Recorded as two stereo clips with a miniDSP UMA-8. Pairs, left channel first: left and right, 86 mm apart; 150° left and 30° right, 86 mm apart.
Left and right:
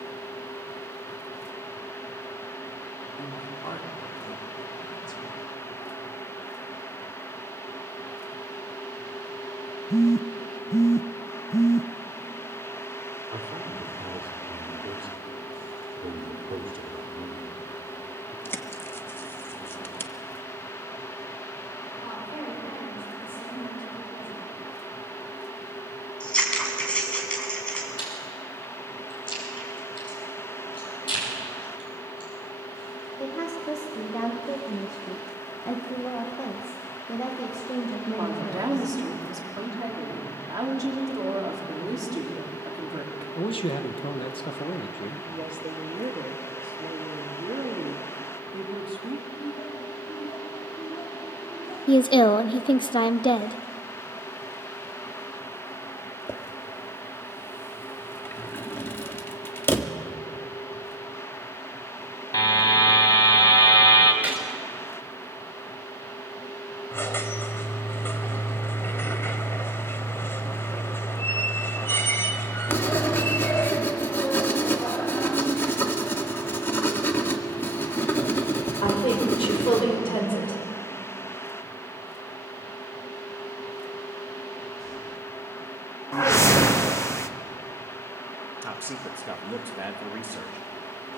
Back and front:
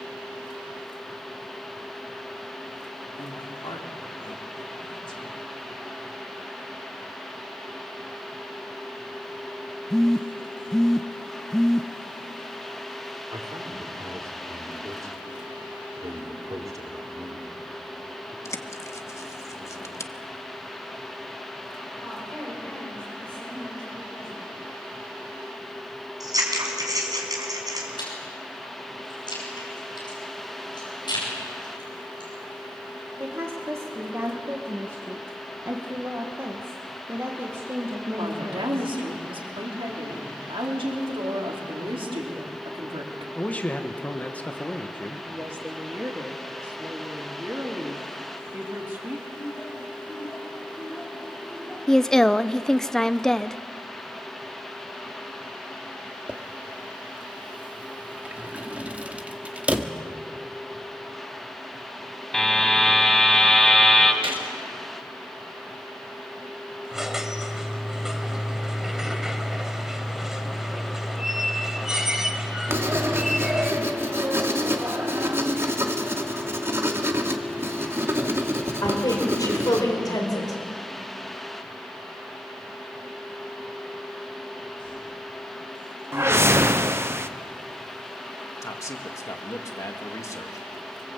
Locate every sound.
3.2 s a woman speaking: 120° left, 3.5 m
9.9 s a phone buzzing: 65° left, 0.7 m
13.3 s a man speaking: 80° right, 4.5 m
18.4 s a bird: 135° left, 1.1 m
22.0 s a woman speaking: 70° left, 7 m
26.2 s scissors: 15° left, 4.5 m
28.0 s chewing: 115° left, 7.5 m
33.2 s a woman speaking: 30° left, 1.6 m
38.2 s a woman speaking: 45° right, 4 m
43.4 s a man speaking: 75° left, 1.5 m
45.2 s a woman speaking: 90° right, 3.5 m
49.3 s laughter: 65° left, 9.5 m
51.9 s a woman speaking: 65° left, 0.6 m
56.3 s a drawer: 35° left, 1.3 m
62.3 s a buzzer: 65° left, 2 m
64.2 s a gunshot: 20° right, 5.5 m
66.9 s a squeak: 50° left, 1.6 m
72.7 s writing: 25° left, 1.7 m
78.8 s a woman speaking: 100° left, 5 m
84.8 s crumpling: 125° left, 10 m
86.1 s a whoosh: 30° left, 0.9 m
88.6 s a man speaking: 155° right, 2 m